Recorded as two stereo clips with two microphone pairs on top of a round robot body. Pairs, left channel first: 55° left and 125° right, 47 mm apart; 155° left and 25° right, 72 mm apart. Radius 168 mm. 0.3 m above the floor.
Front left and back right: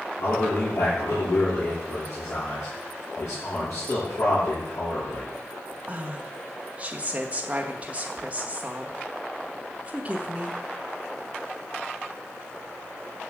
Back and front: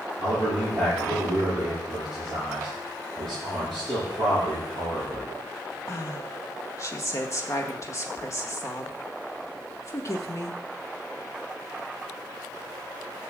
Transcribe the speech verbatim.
Underneath that little wearily influence his eyes, his arm still throbbing horribly. Ah, she said, striving to suppress a sob. Forgive me.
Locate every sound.
0.2 s a man speaking: 70° left, 8.5 m
5.9 s a woman speaking: 170° left, 1.5 m